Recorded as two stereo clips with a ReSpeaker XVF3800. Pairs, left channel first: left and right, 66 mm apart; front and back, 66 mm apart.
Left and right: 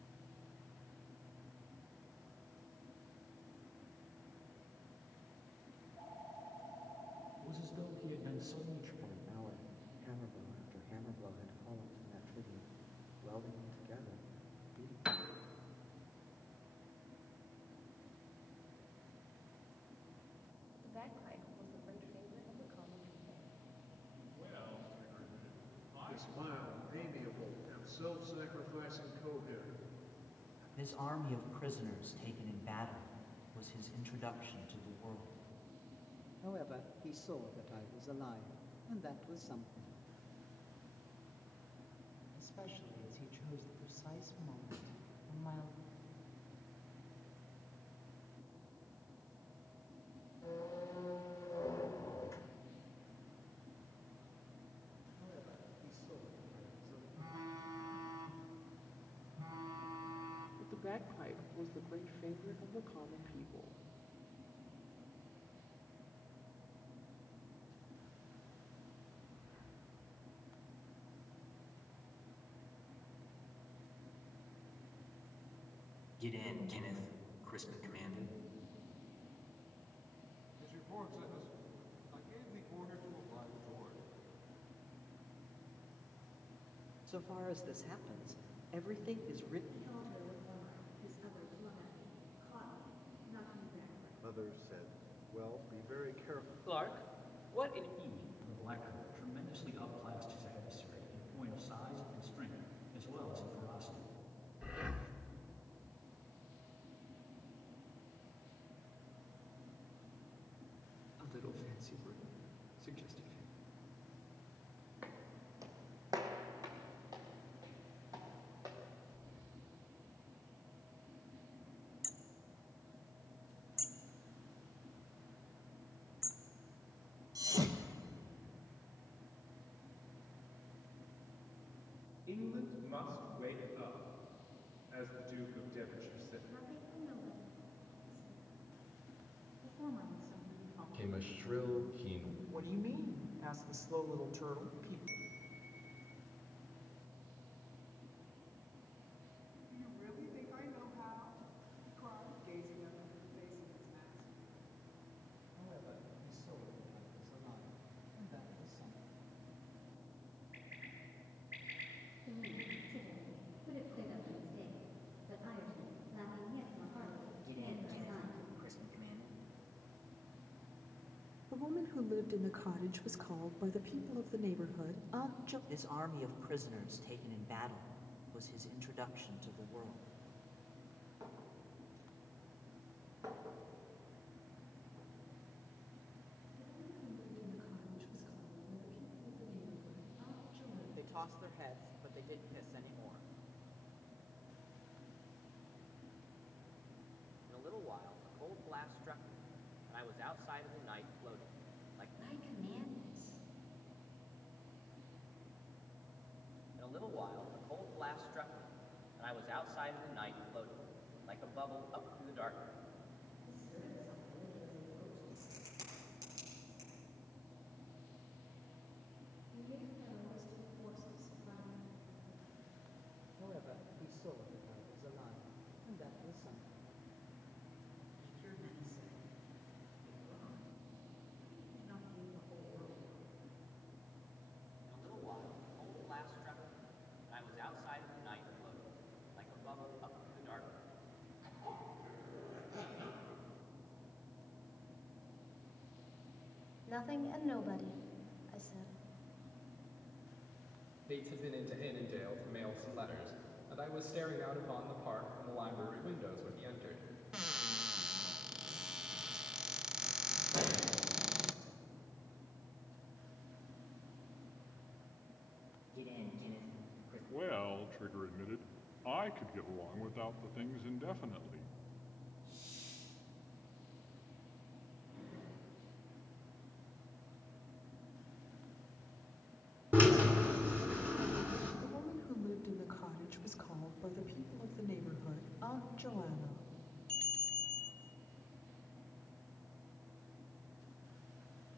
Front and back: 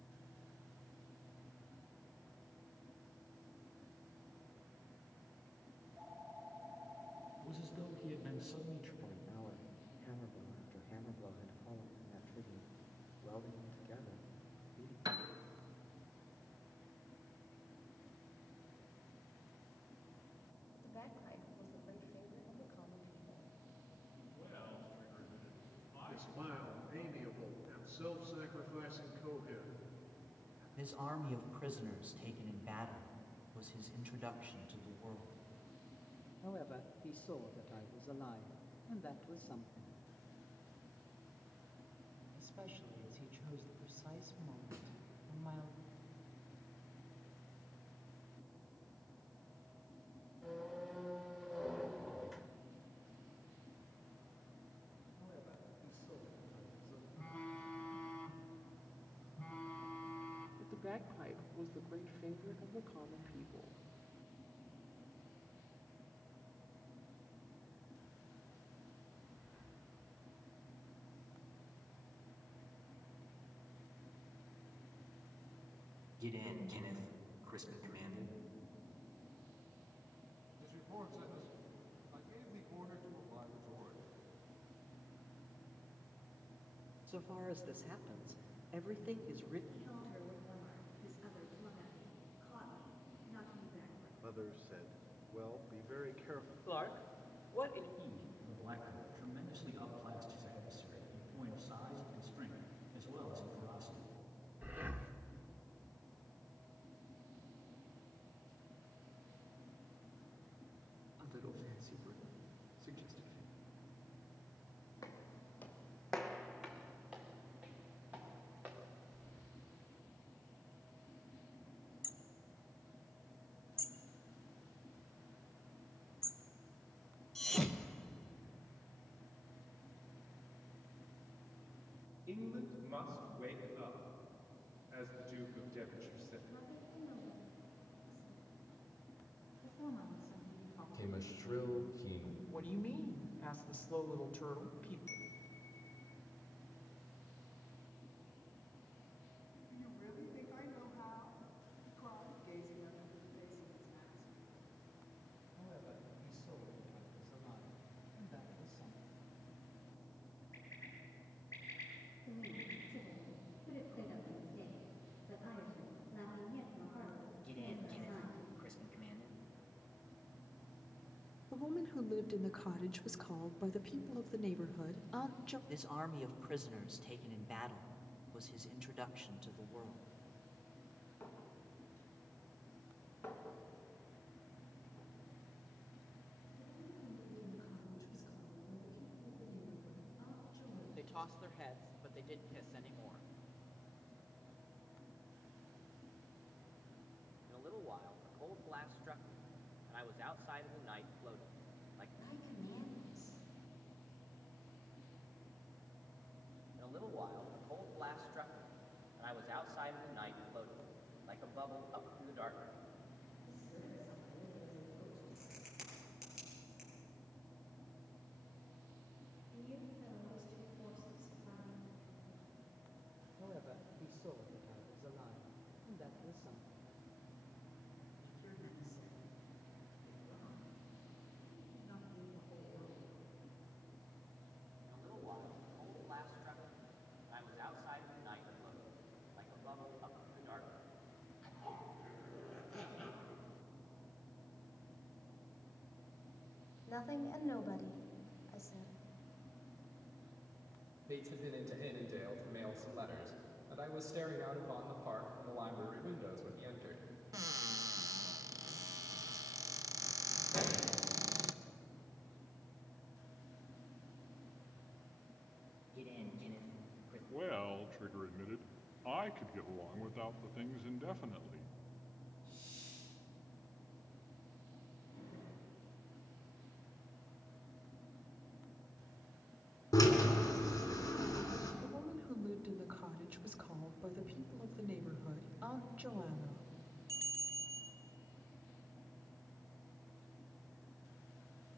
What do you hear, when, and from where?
5.8 s a phone ringing: 120° right, 8 m
7.4 s a man speaking: 95° right, 3.5 m
9.0 s a man speaking: 45° right, 1.6 m
15.1 s a piano: 165° right, 1.1 m
20.7 s a woman speaking: 40° right, 2.5 m
24.3 s a man speaking: 60° right, 5.5 m
26.1 s a man speaking: 125° right, 4.5 m
30.8 s a man speaking: 130° left, 1.5 m
36.4 s a man speaking: 5° right, 0.7 m
42.3 s a woman speaking: 140° left, 1.8 m
44.7 s a snare drum: 130° right, 3 m
50.4 s a squeak: 100° left, 0.8 m
55.2 s a man speaking: 60° right, 5.5 m
57.2 s a phone buzzing: 70° right, 1.9 m
60.6 s a woman speaking: 140° left, 1.2 m
63.0 s breathing: 115° right, 3 m
69.3 s breathing: 75° right, 6 m
76.2 s a man speaking: straight behind, 3 m
80.6 s a man speaking: 155° right, 3.5 m
87.1 s a man speaking: 145° right, 1.5 m
89.7 s a woman speaking: 90° right, 6.5 m
94.2 s a man speaking: 120° right, 1.2 m
96.7 s a man speaking: 25° left, 1.2 m
98.0 s a man speaking: 165° right, 4.5 m
104.6 s breathing: 150° right, 1.1 m
111.2 s a man speaking: 175° right, 3.5 m
115.0 s footsteps: 25° right, 1.2 m; by 118.8 s 115° right, 4.5 m
119.1 s breathing: 60° right, 7.5 m
122.0 s hammering: 5° right, 0.9 m
127.3 s a thud: 80° right, 1.3 m
132.3 s a man speaking: 130° right, 6.5 m
136.5 s a woman speaking: 15° right, 4.5 m
139.6 s a woman speaking: 50° right, 4.5 m
140.9 s a man speaking: 25° right, 2.5 m
142.5 s a woman speaking: 60° right, 1.8 m
145.1 s a chime: 30° right, 1.0 m
149.7 s a woman speaking: 50° right, 4 m
155.6 s a man speaking: 80° right, 3 m
160.5 s a bird: 45° right, 7.5 m
162.3 s a woman speaking: 60° right, 7.5 m
167.4 s a man speaking: 75° right, 2.5 m
171.5 s a woman speaking: 80° right, 1.0 m
175.7 s a man speaking: 105° right, 1.2 m
181.2 s a clink: 60° right, 2.5 m
186.6 s a woman speaking: 25° right, 7 m
190.9 s a woman speaking: 80° right, 1.1 m
197.5 s a man speaking: 130° right, 1.1 m
202.2 s a woman speaking: 25° right, 4 m
206.8 s a man speaking: 170° right, 2.5 m
213.5 s a woman speaking: 30° right, 6 m
215.3 s a crack: 95° right, 8 m
219.5 s a woman speaking: 100° right, 9 m
223.4 s a man speaking: 130° right, 1.3 m
228.2 s a man speaking: 30° right, 6.5 m
234.9 s a man speaking: 170° left, 3.5 m
241.4 s a zipper: 80° right, 5 m
246.9 s a woman speaking: 20° left, 1.3 m
251.1 s a man speaking: 150° right, 2.5 m
257.3 s a cupboard door: 165° right, 0.6 m
260.5 s a gunshot: 75° right, 5.5 m
265.9 s a man speaking: 120° right, 8.5 m
267.3 s a man speaking: 120° left, 0.7 m
272.4 s a hiss: 70° right, 7 m
275.0 s a drawer: 20° right, 9 m
279.9 s a drill: 30° right, 3 m
281.8 s a woman speaking: 130° left, 1.4 m
287.1 s a bell: 160° left, 1.0 m